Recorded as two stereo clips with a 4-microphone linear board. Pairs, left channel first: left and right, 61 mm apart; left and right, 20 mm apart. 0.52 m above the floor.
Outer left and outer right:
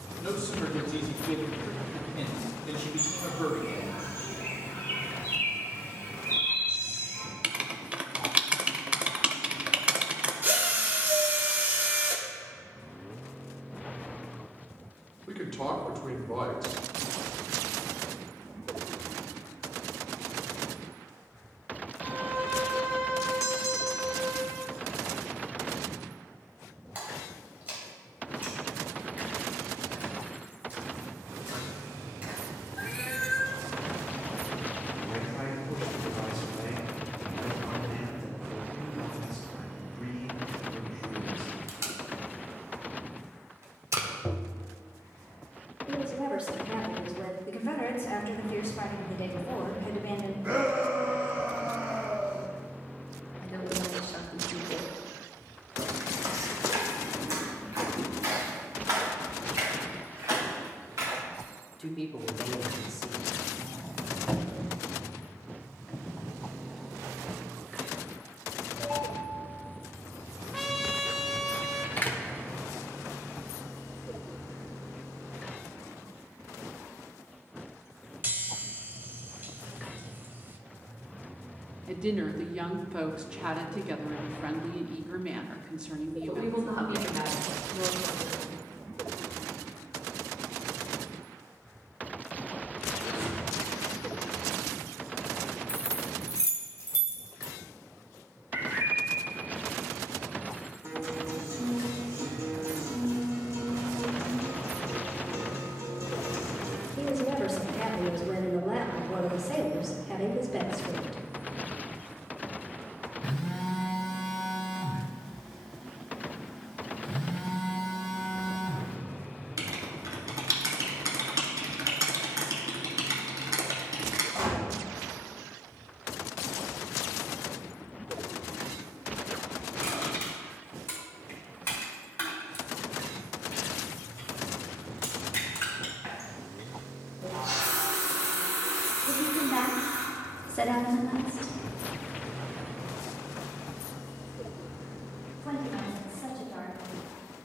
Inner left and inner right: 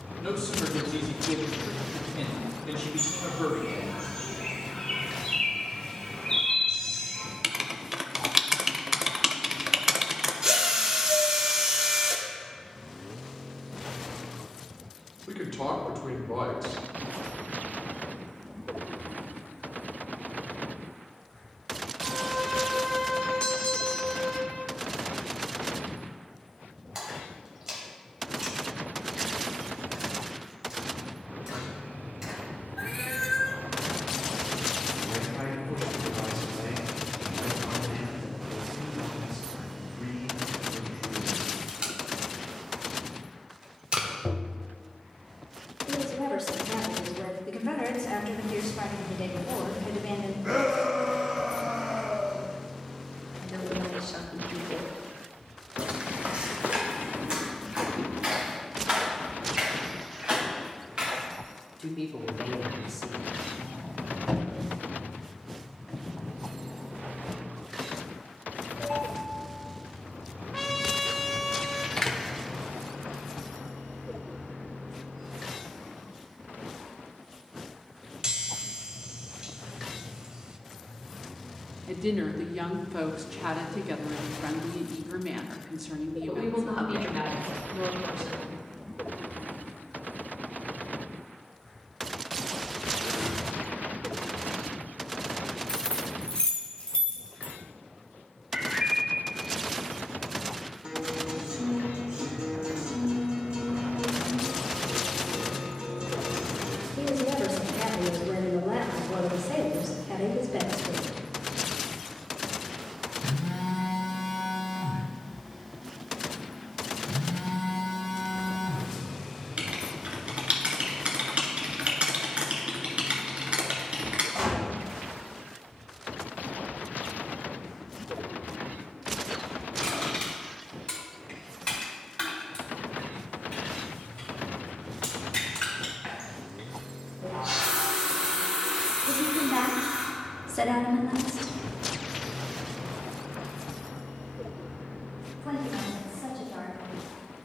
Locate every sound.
0.2 s a man speaking: 20° left (ahead or behind), 1.2 m
3.0 s a bird: 45° left (ahead or behind), 2.0 m
7.4 s writing: 20° right (ahead or behind), 0.5 m
10.4 s a drill: 30° right (ahead or behind), 0.8 m
15.3 s a man speaking: 5° left (ahead or behind), 1.6 m
22.0 s a violin: 20° right (ahead or behind), 1.8 m
23.4 s a bell: 60° left (ahead or behind), 0.8 m
26.9 s a splash: 30° right (ahead or behind), 2.5 m
32.8 s a cat meowing: 10° left (ahead or behind), 0.6 m
35.1 s a man speaking: centre (ahead or behind), 1.4 m
41.7 s tape being pulled: 55° right (ahead or behind), 1.1 m
44.2 s tapping: 5° left (ahead or behind), 0.8 m
45.9 s a woman speaking: 20° right (ahead or behind), 1.3 m
47.5 s a woman speaking: 45° left (ahead or behind), 1.2 m
50.4 s a shout: 30° right (ahead or behind), 2.5 m
53.4 s a woman speaking: 35° left (ahead or behind), 1.3 m
55.8 s footsteps: 65° right (ahead or behind), 1.1 m; by 61.2 s 55° right (ahead or behind), 5.5 m
61.8 s a man speaking: 5° left (ahead or behind), 1.2 m
63.6 s a sliding door: 5° right (ahead or behind), 0.6 m
68.8 s a ringtone: 15° right (ahead or behind), 3.5 m
70.5 s a trumpet: centre (ahead or behind), 0.7 m
72.0 s a door slam: 30° left (ahead or behind), 0.8 m
78.2 s a chime: 35° right (ahead or behind), 0.5 m
81.9 s a woman speaking: 15° right (ahead or behind), 0.7 m
86.3 s a woman speaking: 60° right (ahead or behind), 2 m
93.0 s a whoosh: 30° right (ahead or behind), 3 m
95.7 s keys jangling: 65° left (ahead or behind), 1.6 m
98.5 s a bird: 65° right (ahead or behind), 3 m
100.8 s a guitar: 55° right (ahead or behind), 1.7 m
107.0 s a woman speaking: 5° right (ahead or behind), 1.8 m
113.2 s a phone buzzing: 5° left (ahead or behind), 2 m
119.6 s writing: 80° right, 1.3 m
124.3 s a gunshot: 75° right (ahead or behind), 3 m
129.8 s crushing: 45° left (ahead or behind), 3 m
136.0 s a running tap: 55° right (ahead or behind), 3.5 m
139.1 s a woman speaking: 20° left (ahead or behind), 1.1 m
145.4 s a woman speaking: 5° left (ahead or behind), 3 m